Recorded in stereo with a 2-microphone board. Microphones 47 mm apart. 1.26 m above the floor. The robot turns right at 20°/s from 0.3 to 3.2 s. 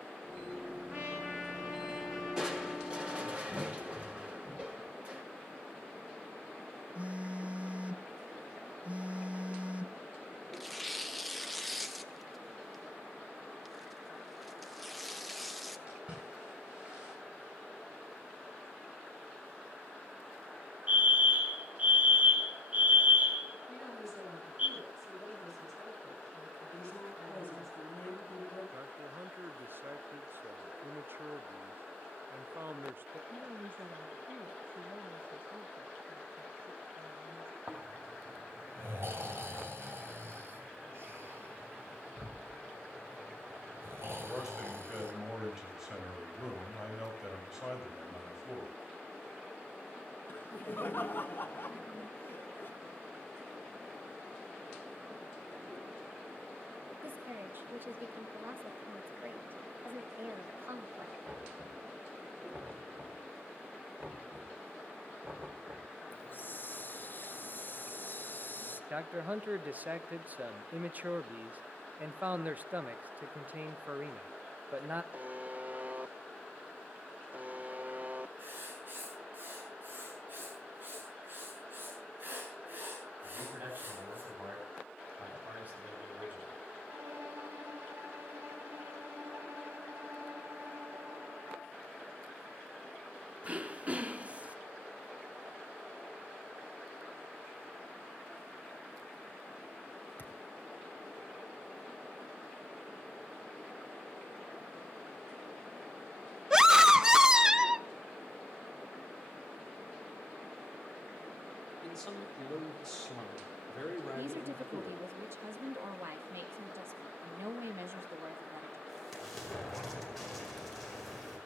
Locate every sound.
0.9 s a trumpet: 30° right, 5 m; by 3.4 s 15° left, 5 m
2.4 s crushing: 10° right (ahead or behind), 2.5 m; by 5.2 s 30° right (ahead or behind), 2.5 m
7.0 s a phone buzzing: 30° right (ahead or behind), 0.8 m
10.5 s tearing paper: centre (ahead or behind), 1.1 m
15.9 s a splash: 25° right (ahead or behind), 9.5 m
20.9 s a fire alarm: 30° right (ahead or behind), 2 m
23.7 s a woman speaking: 5° left (ahead or behind), 10 m
26.7 s a woman speaking: 30° left (ahead or behind), 8.5 m
28.7 s a man speaking: 50° right (ahead or behind), 0.7 m
33.3 s a woman speaking: 45° right (ahead or behind), 1.4 m
37.7 s snoring: 60° right (ahead or behind), 3 m
44.2 s a man speaking: 15° right (ahead or behind), 7 m
50.3 s laughter: 50° left (ahead or behind), 1.6 m
57.0 s a woman speaking: 45° right (ahead or behind), 2.0 m
61.2 s knocking: 35° right (ahead or behind), 3 m
66.1 s a hiss: 45° left (ahead or behind), 0.7 m
68.9 s a man speaking: 40° right (ahead or behind), 0.8 m
75.1 s a buzzer: 35° right (ahead or behind), 0.6 m
78.4 s writing: 45° right (ahead or behind), 7 m
83.2 s a man speaking: 35° right (ahead or behind), 9.5 m
86.9 s a violin: 65° right (ahead or behind), 3.5 m
93.4 s throat clearing: 30° right (ahead or behind), 0.9 m
100.2 s a thud: 40° left (ahead or behind), 1.2 m
106.5 s a scream: 15° right (ahead or behind), 0.7 m
111.8 s a man speaking: 15° left (ahead or behind), 3 m
114.2 s a woman speaking: 60° right (ahead or behind), 2 m
118.9 s an explosion: 5° left (ahead or behind), 5 m